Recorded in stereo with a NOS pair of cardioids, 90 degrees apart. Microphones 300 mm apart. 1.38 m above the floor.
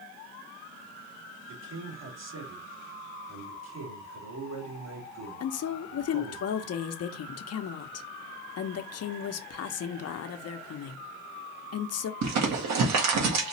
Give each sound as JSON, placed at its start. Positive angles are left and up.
{"t": 1.5, "sound": "a man speaking", "azimuth_deg": -60, "distance_m": 3.5}
{"t": 5.4, "sound": "a woman speaking", "azimuth_deg": 60, "distance_m": 0.9}
{"t": 12.2, "sound": "crumpling", "azimuth_deg": -60, "distance_m": 1.4}